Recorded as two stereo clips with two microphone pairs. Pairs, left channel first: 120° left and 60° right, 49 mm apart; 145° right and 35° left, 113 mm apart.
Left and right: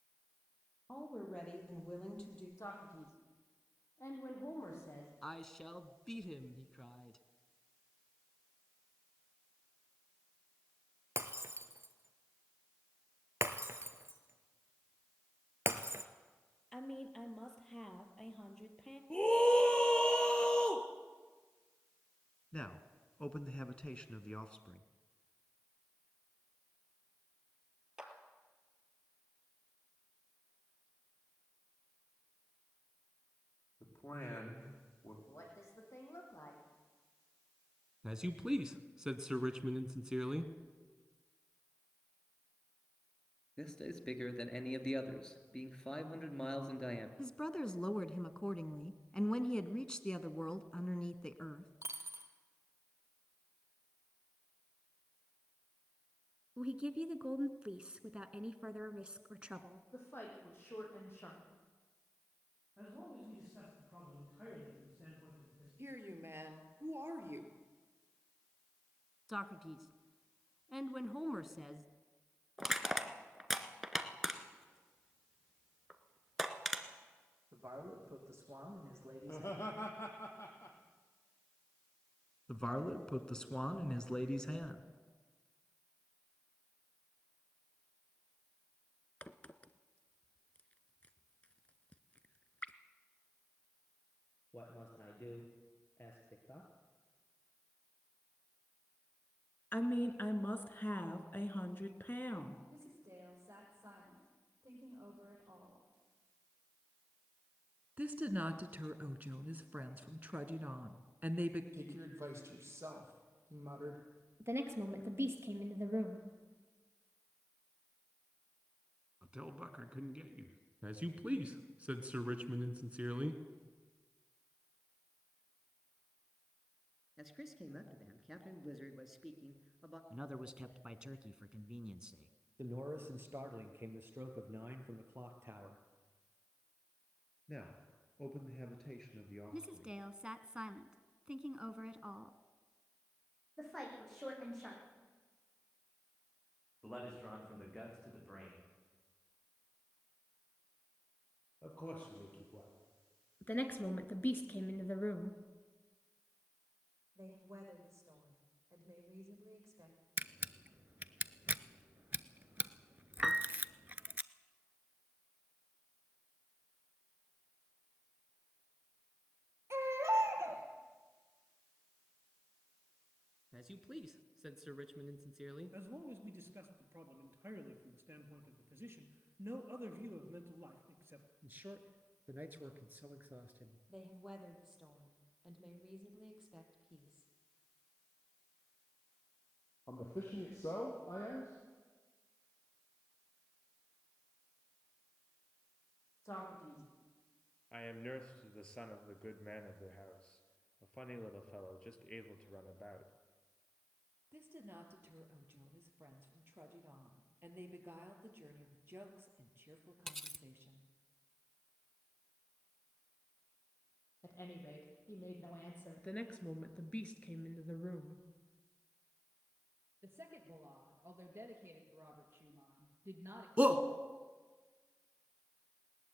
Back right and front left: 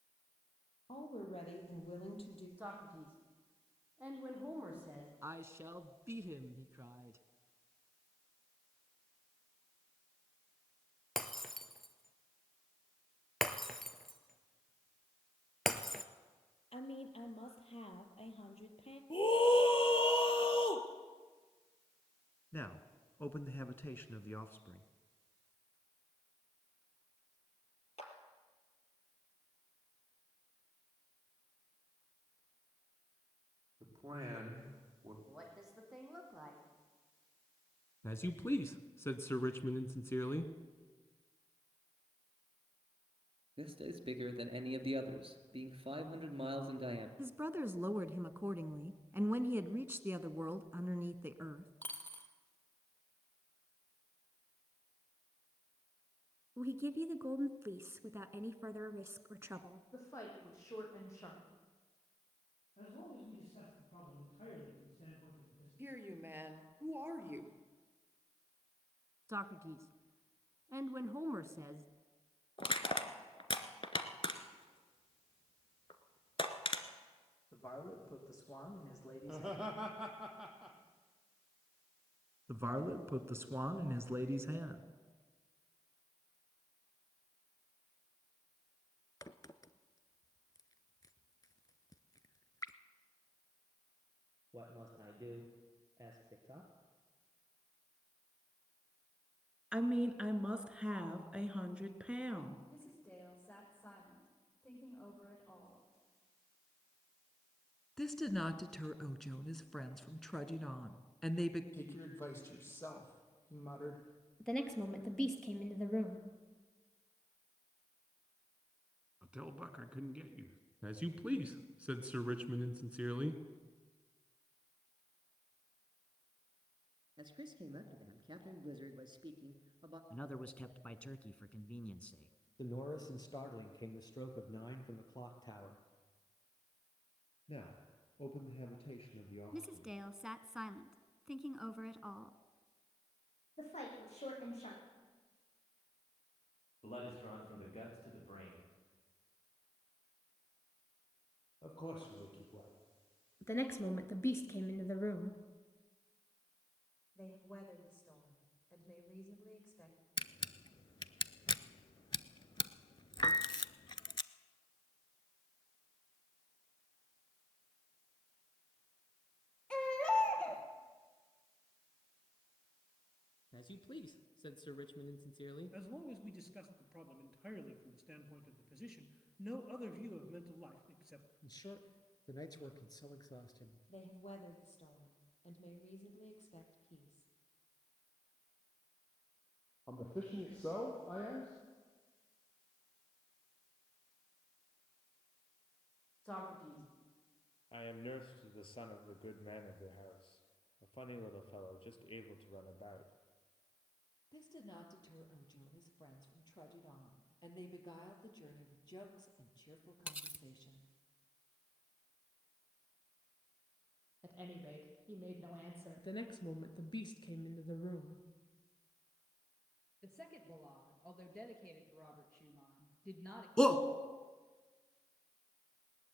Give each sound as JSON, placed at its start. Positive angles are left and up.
{"t": 0.9, "sound": "a woman speaking", "azimuth_deg": -170, "distance_m": 4.5}
{"t": 2.6, "sound": "a man speaking", "azimuth_deg": 115, "distance_m": 6.0}
{"t": 5.2, "sound": "a woman speaking", "azimuth_deg": 50, "distance_m": 1.1}
{"t": 11.2, "sound": "breaking glass", "azimuth_deg": -55, "distance_m": 1.4}
{"t": 16.7, "sound": "a woman speaking", "azimuth_deg": -160, "distance_m": 2.5}
{"t": 19.1, "sound": "a scream", "azimuth_deg": -175, "distance_m": 2.5}
{"t": 22.5, "sound": "a man speaking", "azimuth_deg": 165, "distance_m": 1.1}
{"t": 28.0, "sound": "a clap", "azimuth_deg": -135, "distance_m": 3.0}
{"t": 33.8, "sound": "a man speaking", "azimuth_deg": 95, "distance_m": 6.5}
{"t": 35.2, "sound": "a woman speaking", "azimuth_deg": 125, "distance_m": 5.5}
{"t": 38.0, "sound": "a man speaking", "azimuth_deg": -115, "distance_m": 1.4}
{"t": 43.6, "sound": "a man speaking", "azimuth_deg": 50, "distance_m": 2.5}
{"t": 47.2, "sound": "a woman speaking", "azimuth_deg": 70, "distance_m": 1.1}
{"t": 51.8, "sound": "a dropped coin", "azimuth_deg": -70, "distance_m": 1.8}
{"t": 56.6, "sound": "a woman speaking", "azimuth_deg": -10, "distance_m": 1.4}
{"t": 59.9, "sound": "a woman speaking", "azimuth_deg": 155, "distance_m": 7.0}
{"t": 62.8, "sound": "a man speaking", "azimuth_deg": -145, "distance_m": 9.5}
{"t": 65.8, "sound": "a woman speaking", "azimuth_deg": -30, "distance_m": 2.5}
{"t": 69.3, "sound": "a man speaking", "azimuth_deg": 25, "distance_m": 1.1}
{"t": 72.6, "sound": "crushing", "azimuth_deg": -145, "distance_m": 1.4}
{"t": 77.5, "sound": "a man speaking", "azimuth_deg": -80, "distance_m": 6.5}
{"t": 79.2, "sound": "laughter", "azimuth_deg": 120, "distance_m": 4.5}
{"t": 82.5, "sound": "a man speaking", "azimuth_deg": 65, "distance_m": 1.8}
{"t": 89.2, "sound": "a crack", "azimuth_deg": 170, "distance_m": 0.9}
{"t": 94.5, "sound": "a man speaking", "azimuth_deg": 95, "distance_m": 3.0}
{"t": 99.7, "sound": "a woman speaking", "azimuth_deg": 110, "distance_m": 2.0}
{"t": 102.7, "sound": "a woman speaking", "azimuth_deg": -65, "distance_m": 7.0}
{"t": 108.0, "sound": "a woman speaking", "azimuth_deg": -55, "distance_m": 1.3}
{"t": 111.7, "sound": "a woman speaking", "azimuth_deg": -75, "distance_m": 5.0}
{"t": 114.4, "sound": "a woman speaking", "azimuth_deg": -55, "distance_m": 3.0}
{"t": 119.2, "sound": "a man speaking", "azimuth_deg": -25, "distance_m": 1.7}
{"t": 120.8, "sound": "a man speaking", "azimuth_deg": -30, "distance_m": 1.9}
{"t": 127.2, "sound": "a man speaking", "azimuth_deg": 25, "distance_m": 2.0}
{"t": 130.1, "sound": "a man speaking", "azimuth_deg": -80, "distance_m": 1.1}
{"t": 132.6, "sound": "a man speaking", "azimuth_deg": -90, "distance_m": 3.0}
{"t": 137.5, "sound": "a man speaking", "azimuth_deg": -160, "distance_m": 2.0}
{"t": 139.5, "sound": "a woman speaking", "azimuth_deg": -35, "distance_m": 1.1}
{"t": 143.6, "sound": "a woman speaking", "azimuth_deg": -155, "distance_m": 7.5}
{"t": 146.8, "sound": "a man speaking", "azimuth_deg": -160, "distance_m": 8.5}
{"t": 151.6, "sound": "a man speaking", "azimuth_deg": 180, "distance_m": 4.0}
{"t": 153.4, "sound": "a woman speaking", "azimuth_deg": 155, "distance_m": 2.0}
{"t": 157.2, "sound": "a woman speaking", "azimuth_deg": -65, "distance_m": 7.0}
{"t": 160.2, "sound": "a camera shutter", "azimuth_deg": -100, "distance_m": 0.6}
{"t": 163.2, "sound": "a piano", "azimuth_deg": -140, "distance_m": 0.7}
{"t": 169.7, "sound": "a baby crying", "azimuth_deg": -65, "distance_m": 3.0}
{"t": 173.5, "sound": "a man speaking", "azimuth_deg": -140, "distance_m": 1.9}
{"t": 175.7, "sound": "a man speaking", "azimuth_deg": -45, "distance_m": 3.0}
{"t": 181.4, "sound": "a man speaking", "azimuth_deg": -95, "distance_m": 2.0}
{"t": 183.9, "sound": "a woman speaking", "azimuth_deg": -140, "distance_m": 4.5}
{"t": 189.9, "sound": "a man speaking", "azimuth_deg": 140, "distance_m": 4.0}
{"t": 196.2, "sound": "a man speaking", "azimuth_deg": 140, "distance_m": 9.0}
{"t": 197.7, "sound": "a man speaking", "azimuth_deg": -170, "distance_m": 2.5}
{"t": 204.3, "sound": "a woman speaking", "azimuth_deg": -95, "distance_m": 4.0}
{"t": 210.1, "sound": "cutlery clinking", "azimuth_deg": 55, "distance_m": 0.6}
{"t": 214.2, "sound": "a woman speaking", "azimuth_deg": 110, "distance_m": 6.5}
{"t": 216.0, "sound": "a woman speaking", "azimuth_deg": 180, "distance_m": 2.0}
{"t": 220.0, "sound": "a woman speaking", "azimuth_deg": -60, "distance_m": 3.0}
{"t": 223.6, "sound": "a shout", "azimuth_deg": -65, "distance_m": 1.6}